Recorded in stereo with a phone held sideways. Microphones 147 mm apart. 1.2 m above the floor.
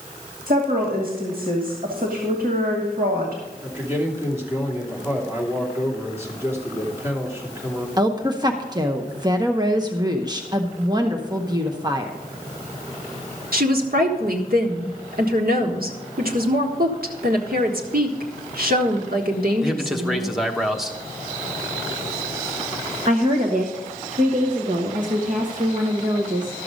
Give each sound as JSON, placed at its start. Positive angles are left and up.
{"t": 0.5, "sound": "a woman speaking", "side_deg": -75, "distance_m": 1.9}
{"t": 3.6, "sound": "a man speaking", "side_deg": -15, "distance_m": 2.5}
{"t": 8.0, "sound": "a woman speaking", "side_deg": -25, "distance_m": 0.8}
{"t": 13.5, "sound": "a woman speaking", "side_deg": -75, "distance_m": 1.5}
{"t": 19.6, "sound": "a man speaking", "side_deg": 0, "distance_m": 1.1}
{"t": 23.1, "sound": "a woman speaking", "side_deg": -55, "distance_m": 1.0}